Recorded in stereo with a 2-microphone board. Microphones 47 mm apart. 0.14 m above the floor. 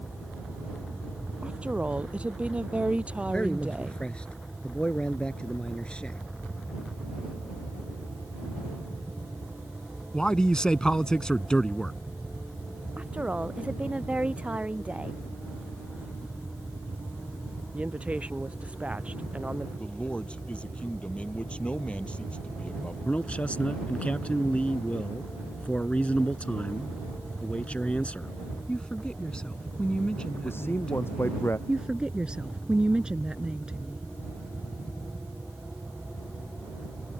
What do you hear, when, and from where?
1.4 s a woman speaking: 25° right (ahead or behind)
3.3 s a man speaking: 20° left (ahead or behind)
10.1 s a man speaking: 15° left (ahead or behind)
13.0 s a woman speaking: 25° right (ahead or behind)
17.7 s a woman speaking: 25° right (ahead or behind)
19.8 s a man speaking: 25° left (ahead or behind)
23.1 s a man speaking: 25° left (ahead or behind)
28.7 s a woman speaking: 20° left (ahead or behind)
30.3 s a man speaking: 55° left (ahead or behind)
31.7 s a woman speaking: 20° right (ahead or behind)